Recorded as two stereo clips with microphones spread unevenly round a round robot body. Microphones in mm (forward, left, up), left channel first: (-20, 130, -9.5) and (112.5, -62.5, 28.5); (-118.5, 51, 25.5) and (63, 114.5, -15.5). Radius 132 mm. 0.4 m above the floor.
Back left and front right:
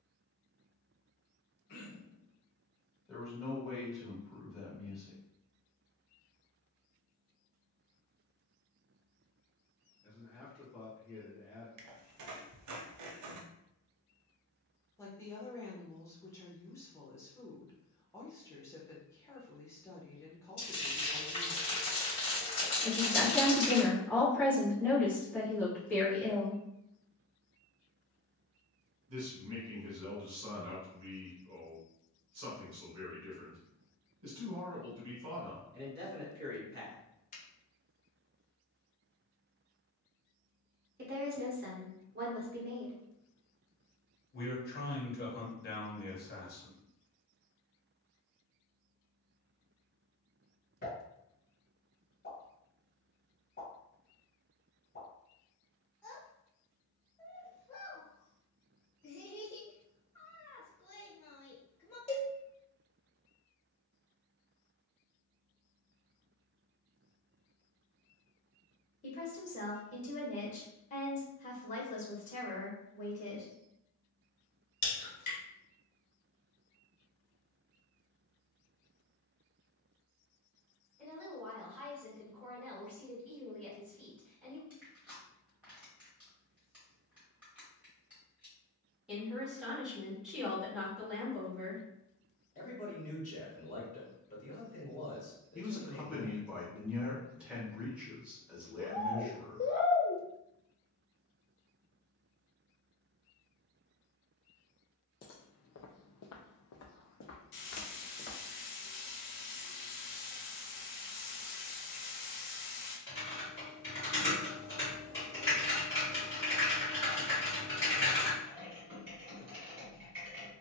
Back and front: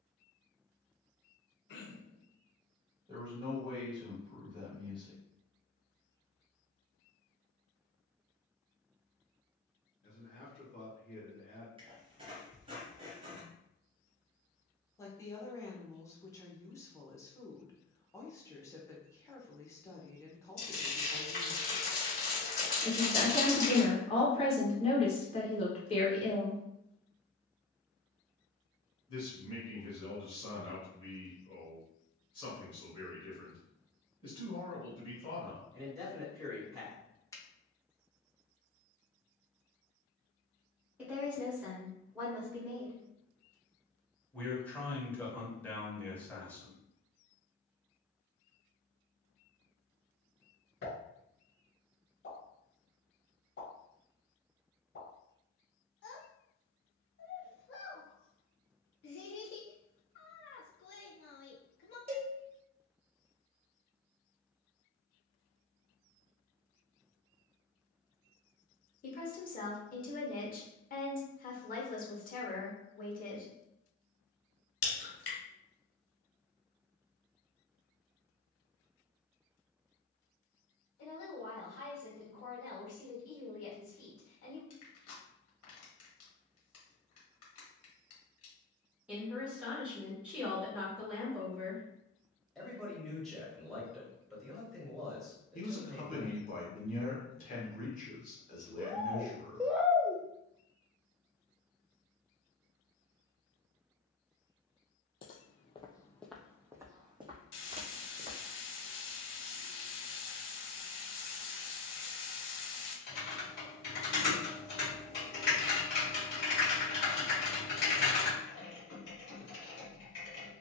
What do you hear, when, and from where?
1.7 s throat clearing: 165° left, 0.8 m
3.1 s a man speaking: 45° left, 1.7 m
10.0 s a man speaking: 170° left, 1.0 m
11.8 s a squeak: 50° right, 0.5 m
15.0 s a woman speaking: 115° left, 0.8 m
20.6 s frying: 170° left, 1.8 m
22.8 s a woman speaking: 160° left, 1.1 m
29.1 s a man speaking: 85° right, 1.3 m
35.7 s a man speaking: 25° right, 1.6 m
37.3 s a finger snap: 115° left, 0.8 m
41.0 s a woman speaking: 35° right, 1.0 m
44.3 s a man speaking: 110° left, 1.6 m
50.8 s a pop: 175° left, 2.0 m
56.0 s a child speaking: 170° right, 0.7 m
62.1 s a cowbell: 65° left, 1.3 m
69.0 s a woman speaking: 160° left, 1.0 m
74.8 s a crack: straight behind, 1.5 m
81.0 s a woman speaking: 145° right, 1.4 m
84.7 s crushing: 145° right, 1.3 m
89.1 s a woman speaking: 50° left, 1.2 m
92.5 s a man speaking: 95° left, 1.7 m
95.5 s a man speaking: 155° right, 1.0 m
98.8 s a bird: 95° left, 0.6 m
105.2 s footsteps: 175° right, 0.7 m; by 108.4 s 80° left, 1.5 m
107.5 s frying: 175° left, 0.8 m
113.1 s typing on a keyboard: 170° right, 1.7 m
118.4 s typing on a keyboard: 125° right, 1.7 m